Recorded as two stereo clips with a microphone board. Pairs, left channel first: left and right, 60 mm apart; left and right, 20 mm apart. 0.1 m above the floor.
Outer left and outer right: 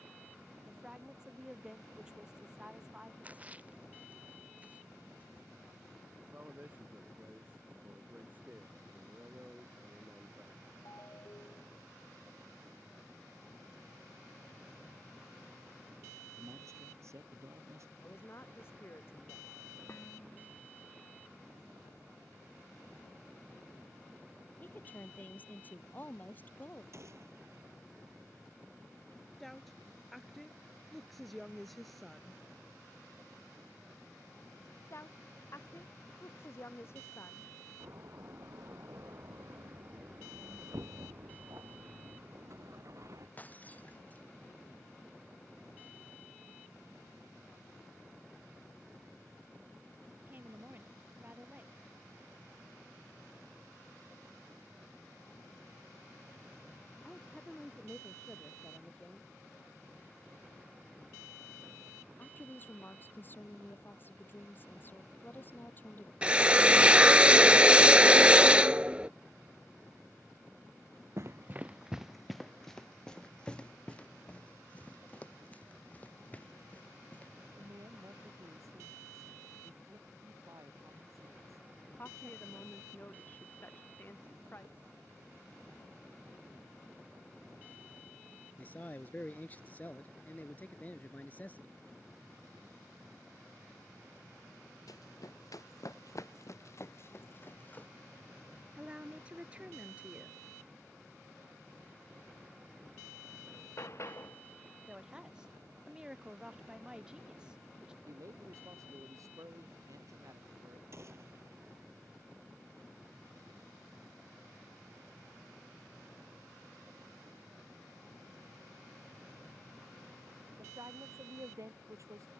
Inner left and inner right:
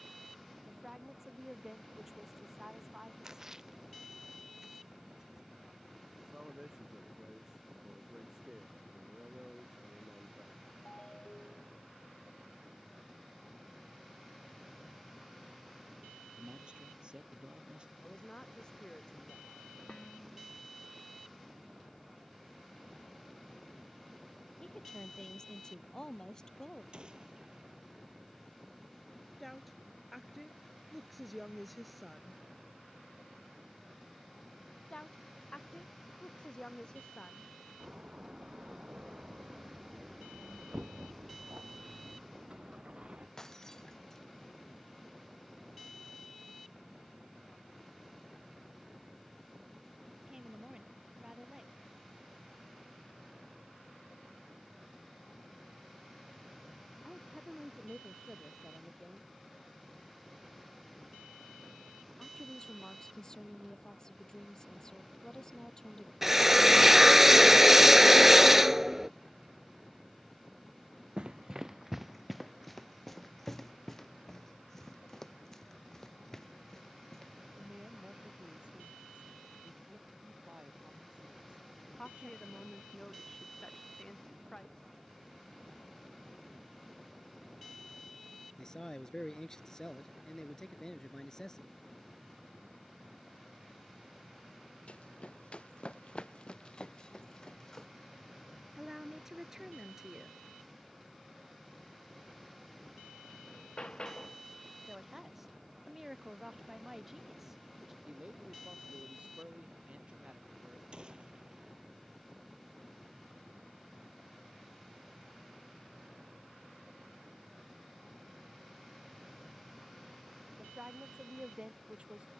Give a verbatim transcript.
The fragments of the event which was to satisfy his senses. Consolidation took place on a great scale in railroads and in manufacturing. The magistrate said the dog must... I would not have cured him yet. He could turn things into almost gold. Stout, active, looks as young as his son. Stout, active, looks as young as his son. Came in the morning, rather late. I had peppermint and maple sugar, said Imogen. After these remarks concerning the effects of the dream censor, let us now turn to the... The man measured the instruments. He flipped them quiet on his lips. Coffee at a moment's notice should fetch a fancy price. They saw I was very anxious to sell it, and they would take advantage of my necessity. Allow me to return them to you. So it has. A miracle wrought by my genius. Which he laid the responsibility squarely and dramatically where it... The fragments of the event which was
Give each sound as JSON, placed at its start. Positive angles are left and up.
{"t": 0.6, "sound": "a woman speaking", "side_deg": -10}
{"t": 3.2, "sound": "a splash", "side_deg": -25}
{"t": 6.2, "sound": "a man speaking", "side_deg": -30}
{"t": 10.8, "sound": "a ringtone", "side_deg": 55}
{"t": 16.4, "sound": "a man speaking", "side_deg": -50}
{"t": 18.0, "sound": "a woman speaking", "side_deg": 40}
{"t": 19.9, "sound": "dishes clattering", "side_deg": 45}
{"t": 24.6, "sound": "a woman speaking", "side_deg": 30}
{"t": 26.9, "sound": "a gunshot", "side_deg": -55}
{"t": 29.4, "sound": "a woman speaking", "side_deg": 5}
{"t": 34.9, "sound": "a woman speaking", "side_deg": 45}
{"t": 37.8, "sound": "a door slam", "side_deg": -55}
{"t": 43.4, "sound": "breaking glass", "side_deg": 30}
{"t": 50.2, "sound": "a woman speaking", "side_deg": -35}
{"t": 57.0, "sound": "a woman speaking", "side_deg": 15}
{"t": 62.2, "sound": "a woman speaking", "side_deg": 35}
{"t": 66.2, "sound": "a drill", "side_deg": -20}
{"t": 71.2, "sound": "running footsteps", "side_deg": -50}
{"t": 77.6, "sound": "a woman speaking", "side_deg": -60}
{"t": 82.0, "sound": "a woman speaking", "side_deg": 35}
{"t": 88.6, "sound": "a man speaking", "side_deg": 30}
{"t": 94.9, "sound": "running footsteps", "side_deg": 75}
{"t": 98.8, "sound": "a woman speaking", "side_deg": -20}
{"t": 103.3, "sound": "hammering", "side_deg": 55}
{"t": 104.9, "sound": "a woman speaking", "side_deg": -15}
{"t": 108.0, "sound": "a man speaking", "side_deg": -60}
{"t": 110.9, "sound": "a gunshot", "side_deg": -50}
{"t": 120.6, "sound": "a woman speaking", "side_deg": -60}